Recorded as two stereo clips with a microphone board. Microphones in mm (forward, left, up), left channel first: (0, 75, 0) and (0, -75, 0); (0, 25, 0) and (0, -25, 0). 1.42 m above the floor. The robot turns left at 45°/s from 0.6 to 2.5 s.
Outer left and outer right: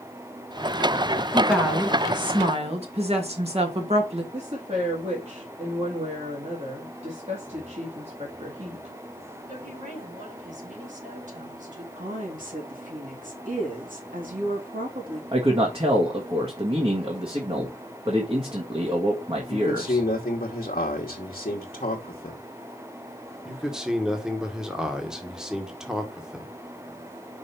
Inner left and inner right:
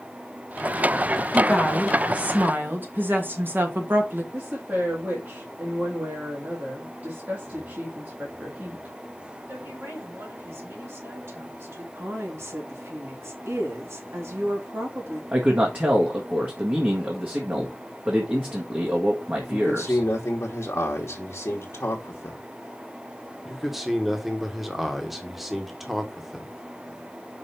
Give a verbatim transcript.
He bowed, smiled, possessed himself abruptly. This affair which, in one way or another, disgusted Chief Inspector Heat. But he raised one of his many sentiments to prime, said the Phoenix, is, as you are probably... I could not tell, of course, the meaning of the signal, but it instantly awoke my fears. You could see nothing but his eyes, and he seemed to talk with them. You could see nothing but his eyes, and he seemed to talk with them.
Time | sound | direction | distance
1.3 | a woman speaking | 5° left | 2 m
4.3 | a woman speaking | 45° right (ahead or behind) | 2.0 m
9.5 | a woman speaking | 60° right (ahead or behind) | 4 m
12.0 | a woman speaking | 65° right (ahead or behind) | 3 m
15.3 | a man speaking | 35° right (ahead or behind) | 1.5 m
19.5 | a man speaking | 60° left (ahead or behind) | 1.3 m
23.4 | a man speaking | 5° right (ahead or behind) | 1.4 m